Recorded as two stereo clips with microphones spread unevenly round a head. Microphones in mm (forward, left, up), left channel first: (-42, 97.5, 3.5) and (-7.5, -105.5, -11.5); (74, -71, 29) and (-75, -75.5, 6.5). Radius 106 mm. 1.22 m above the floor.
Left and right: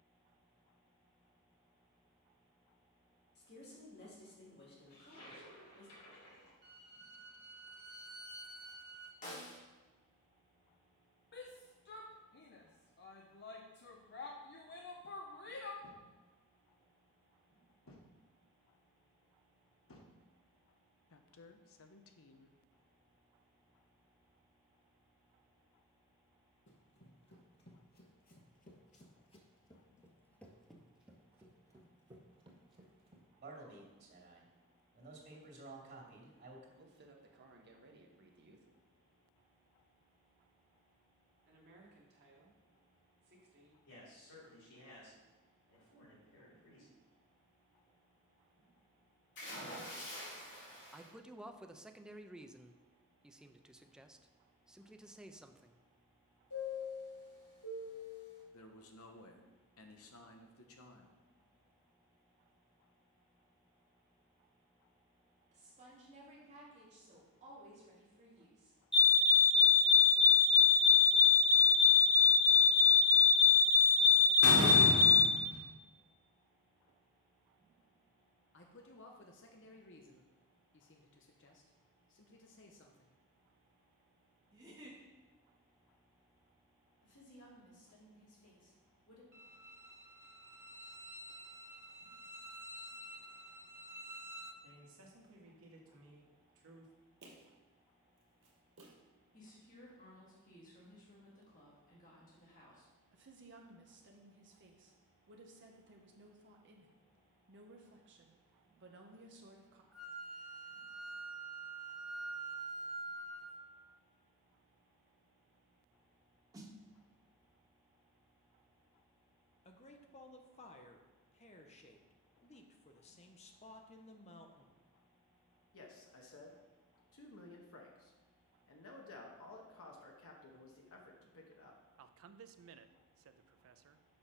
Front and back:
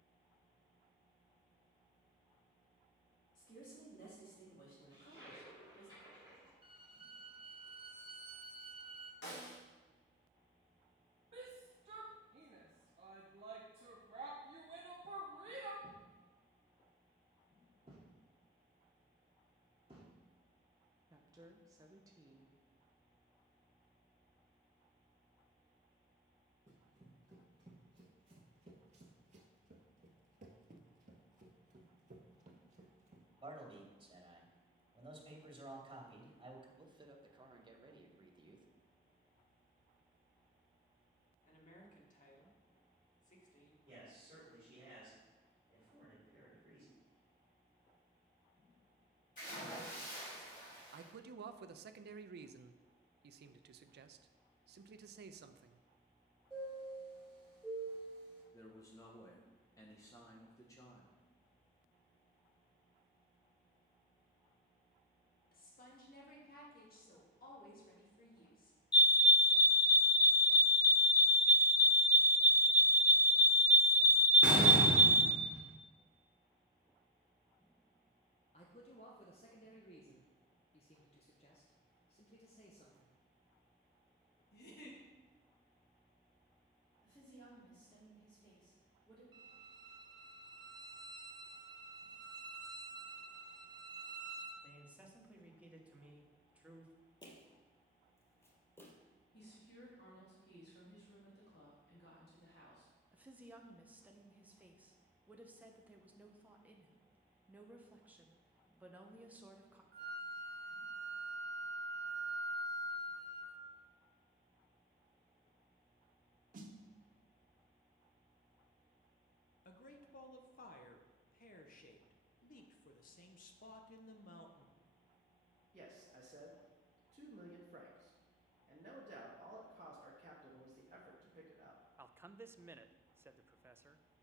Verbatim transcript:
Scarcely less distinguished and accomplished is Mister Penis, I'd like to wrap you in a burrito. Chapter seventeen. Bartleby, said I, when those papers are all copied, I will... We'll fit up the car and get ready, agreed the youth. An American title? sixteen? Yes, certainly she has, and for an imperative reason. I put you off with a secondary reason, he seemed to suggest, simply to say something. There was nowhere any sign of the child. Sponge in every package, so always ready for use. I put you off with a secondary reason, he seemed to suggest, simply to say something. Physiognomist studying his face. Would it... They incessantly repeated to me, truth. He secured Arnold's keys from his room at the club and got into the house. A physiognomist studying his face would have said that there was no thought in him, no reflection, but only a sort of con- A great ball of fire, pear-shaped, leaped for the same spot in the mountain. Yes, I said, two million francs. And no doubt all it cost our captain was the effort to pick it up. I'll come this minute, said the professor,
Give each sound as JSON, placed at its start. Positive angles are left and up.
{"t": 3.4, "sound": "a woman speaking", "azimuth_deg": 55, "distance_m": 2.5}
{"t": 4.9, "sound": "a toilet flushing", "azimuth_deg": 70, "distance_m": 4.0}
{"t": 6.6, "sound": "a violin", "azimuth_deg": -120, "distance_m": 1.2}
{"t": 9.2, "sound": "a snare drum", "azimuth_deg": 40, "distance_m": 2.5}
{"t": 11.3, "sound": "a shout", "azimuth_deg": 135, "distance_m": 0.7}
{"t": 15.8, "sound": "a thud", "azimuth_deg": 110, "distance_m": 1.3}
{"t": 21.1, "sound": "a woman speaking", "azimuth_deg": 115, "distance_m": 0.8}
{"t": 26.7, "sound": "running footsteps", "azimuth_deg": 100, "distance_m": 2.5}
{"t": 33.4, "sound": "a man speaking", "azimuth_deg": -120, "distance_m": 2.5}
{"t": 36.8, "sound": "a man speaking", "azimuth_deg": -120, "distance_m": 1.2}
{"t": 41.5, "sound": "a woman speaking", "azimuth_deg": -35, "distance_m": 2.0}
{"t": 43.9, "sound": "a man speaking", "azimuth_deg": 115, "distance_m": 3.0}
{"t": 49.4, "sound": "a splash", "azimuth_deg": 60, "distance_m": 4.0}
{"t": 50.9, "sound": "a man speaking", "azimuth_deg": -170, "distance_m": 0.5}
{"t": 56.5, "sound": "a chime", "azimuth_deg": 90, "distance_m": 4.5}
{"t": 58.5, "sound": "a man speaking", "azimuth_deg": 80, "distance_m": 1.1}
{"t": 65.5, "sound": "a woman speaking", "azimuth_deg": -20, "distance_m": 2.5}
{"t": 68.9, "sound": "a fire alarm", "azimuth_deg": -5, "distance_m": 0.9}
{"t": 74.4, "sound": "a door slam", "azimuth_deg": 95, "distance_m": 2.0}
{"t": 78.5, "sound": "a man speaking", "azimuth_deg": 65, "distance_m": 0.7}
{"t": 84.5, "sound": "a giggle", "azimuth_deg": -10, "distance_m": 1.8}
{"t": 87.0, "sound": "a woman speaking", "azimuth_deg": 75, "distance_m": 2.5}
{"t": 89.3, "sound": "a violin", "azimuth_deg": -150, "distance_m": 0.7}
{"t": 94.6, "sound": "a man speaking", "azimuth_deg": -100, "distance_m": 1.9}
{"t": 97.2, "sound": "footsteps", "azimuth_deg": -45, "distance_m": 2.0}
{"t": 99.3, "sound": "a woman speaking", "azimuth_deg": 45, "distance_m": 1.8}
{"t": 103.1, "sound": "a woman speaking", "azimuth_deg": -105, "distance_m": 1.0}
{"t": 109.9, "sound": "a flute", "azimuth_deg": -165, "distance_m": 1.3}
{"t": 116.5, "sound": "a snare drum", "azimuth_deg": -155, "distance_m": 1.1}
{"t": 119.7, "sound": "a man speaking", "azimuth_deg": 40, "distance_m": 0.7}
{"t": 125.7, "sound": "a man speaking", "azimuth_deg": 120, "distance_m": 1.1}
{"t": 132.0, "sound": "a man speaking", "azimuth_deg": -100, "distance_m": 0.6}